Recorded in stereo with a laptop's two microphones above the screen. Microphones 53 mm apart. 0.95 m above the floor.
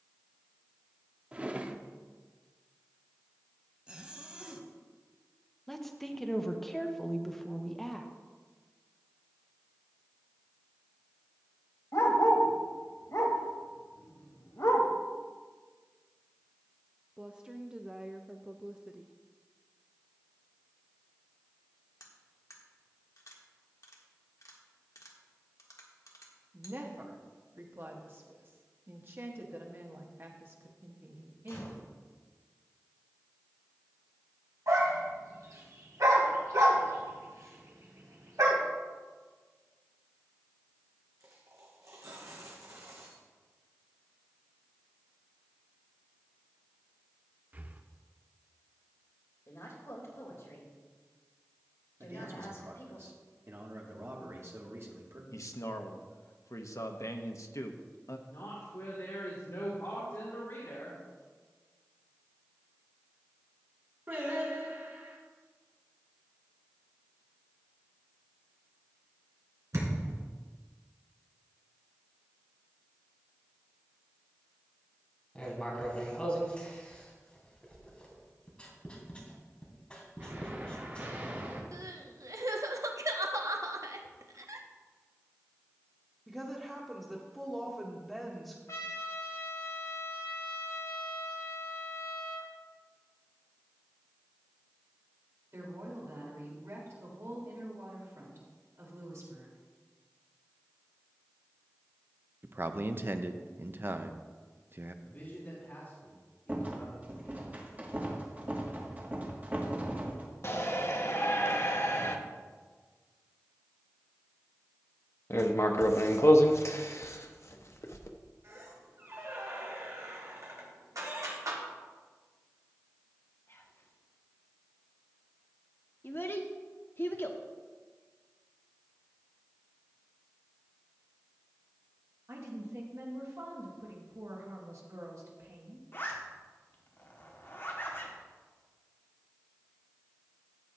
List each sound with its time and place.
1.3 s a drawer: 25° right (ahead or behind), 0.7 m
3.9 s a zipper: 20° right (ahead or behind), 1.4 m
5.7 s a woman speaking: 5° left (ahead or behind), 0.7 m
11.9 s a dog barking: 70° left (ahead or behind), 1.5 m
17.2 s a woman speaking: 15° right (ahead or behind), 0.5 m
22.0 s cutlery clinking: 75° left (ahead or behind), 1.5 m
26.5 s a woman speaking: 40° right (ahead or behind), 1.2 m
31.5 s a gunshot: 75° left (ahead or behind), 4.5 m
34.7 s a dog barking: 75° right (ahead or behind), 2.0 m
41.2 s a dropped coin: 70° right (ahead or behind), 2.5 m
47.5 s breathing: 30° right (ahead or behind), 0.5 m
49.5 s a woman speaking: 55° left (ahead or behind), 3 m
52.0 s a man speaking: 55° right (ahead or behind), 2 m
55.3 s a man speaking: 70° left (ahead or behind), 0.9 m
58.3 s a woman speaking: 65° left (ahead or behind), 2.5 m
64.1 s singing: 45° right (ahead or behind), 3.5 m
69.7 s a thud: 60° right (ahead or behind), 3 m
75.3 s writing: 15° left (ahead or behind), 2.5 m
80.2 s an explosion: 40° right (ahead or behind), 3.5 m
81.7 s crying: 75° right (ahead or behind), 0.8 m
86.3 s a woman speaking: 5° right (ahead or behind), 1.0 m
88.7 s a trumpet: 65° left (ahead or behind), 1.2 m
95.5 s a woman speaking: 60° right (ahead or behind), 3.5 m
102.4 s a man speaking: 40° right (ahead or behind), 0.6 m
105.0 s a man speaking: 35° left (ahead or behind), 3 m
106.5 s a rattle: 30° right (ahead or behind), 1.9 m
110.4 s a shout: 50° left (ahead or behind), 1.2 m
115.3 s writing: 55° left (ahead or behind), 0.6 m
118.4 s a squeak: 55° right (ahead or behind), 3 m
121.0 s a clap: 85° right, 1.8 m
123.5 s whispering: 50° left (ahead or behind), 1.4 m
126.0 s a child speaking: 40° left (ahead or behind), 0.8 m
132.3 s a woman speaking: 60° right (ahead or behind), 1.7 m
135.9 s a zipper: 40° left (ahead or behind), 1.7 m